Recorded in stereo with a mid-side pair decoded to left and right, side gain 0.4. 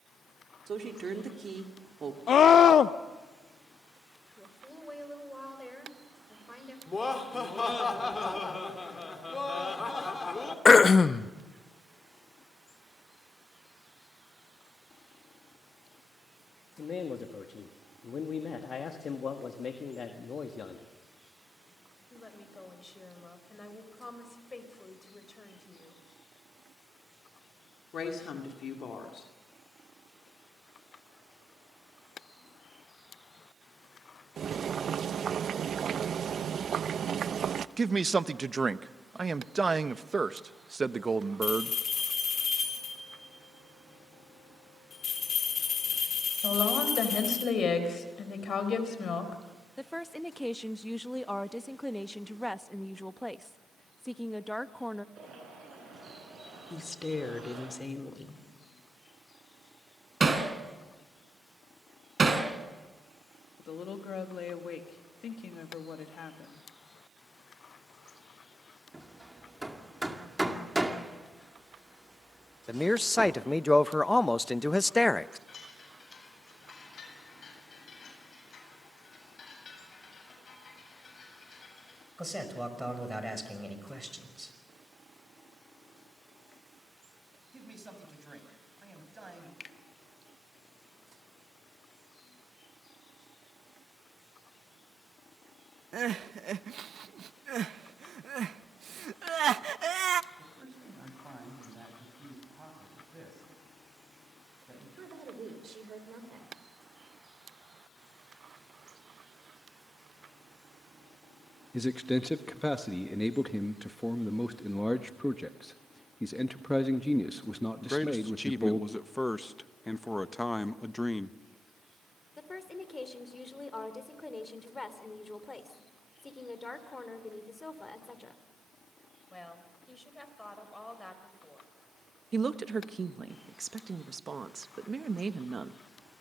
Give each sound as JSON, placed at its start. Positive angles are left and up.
{"t": 0.7, "sound": "a woman speaking", "azimuth_deg": -50, "distance_m": 3.0}
{"t": 2.3, "sound": "a scream", "azimuth_deg": 60, "distance_m": 0.5}
{"t": 4.4, "sound": "a woman speaking", "azimuth_deg": 5, "distance_m": 4.5}
{"t": 6.9, "sound": "laughter", "azimuth_deg": 30, "distance_m": 2.5}
{"t": 10.7, "sound": "throat clearing", "azimuth_deg": 40, "distance_m": 0.8}
{"t": 16.8, "sound": "a man speaking", "azimuth_deg": 55, "distance_m": 1.6}
{"t": 22.1, "sound": "a woman speaking", "azimuth_deg": 25, "distance_m": 5.0}
{"t": 27.9, "sound": "a woman speaking", "azimuth_deg": 65, "distance_m": 2.0}
{"t": 34.4, "sound": "boiling", "azimuth_deg": -60, "distance_m": 0.6}
{"t": 37.8, "sound": "a man speaking", "azimuth_deg": -30, "distance_m": 0.8}
{"t": 41.4, "sound": "a bell", "azimuth_deg": 55, "distance_m": 4.0}
{"t": 46.4, "sound": "a woman speaking", "azimuth_deg": 60, "distance_m": 4.0}
{"t": 49.8, "sound": "a woman speaking", "azimuth_deg": 5, "distance_m": 1.1}
{"t": 55.1, "sound": "a bird", "azimuth_deg": -65, "distance_m": 8.5}
{"t": 56.7, "sound": "a woman speaking", "azimuth_deg": 25, "distance_m": 2.5}
{"t": 60.2, "sound": "hammering", "azimuth_deg": -40, "distance_m": 3.5}
{"t": 63.6, "sound": "a woman speaking", "azimuth_deg": 65, "distance_m": 2.5}
{"t": 68.9, "sound": "hammering", "azimuth_deg": -15, "distance_m": 2.5}
{"t": 72.7, "sound": "a man speaking", "azimuth_deg": 15, "distance_m": 0.6}
{"t": 75.5, "sound": "a chime", "azimuth_deg": 50, "distance_m": 8.5}
{"t": 82.2, "sound": "a man speaking", "azimuth_deg": -10, "distance_m": 5.5}
{"t": 87.5, "sound": "a man speaking", "azimuth_deg": -25, "distance_m": 5.5}
{"t": 89.6, "sound": "a finger snap", "azimuth_deg": 40, "distance_m": 1.3}
{"t": 95.9, "sound": "crying", "azimuth_deg": -60, "distance_m": 0.5}
{"t": 100.3, "sound": "a man speaking", "azimuth_deg": -25, "distance_m": 8.0}
{"t": 105.0, "sound": "a woman speaking", "azimuth_deg": -55, "distance_m": 5.0}
{"t": 111.7, "sound": "a man speaking", "azimuth_deg": 10, "distance_m": 1.0}
{"t": 117.8, "sound": "a man speaking", "azimuth_deg": 15, "distance_m": 0.9}
{"t": 122.4, "sound": "a woman speaking", "azimuth_deg": 25, "distance_m": 3.0}
{"t": 129.3, "sound": "a woman speaking", "azimuth_deg": 15, "distance_m": 4.0}
{"t": 132.3, "sound": "a woman speaking", "azimuth_deg": -40, "distance_m": 1.1}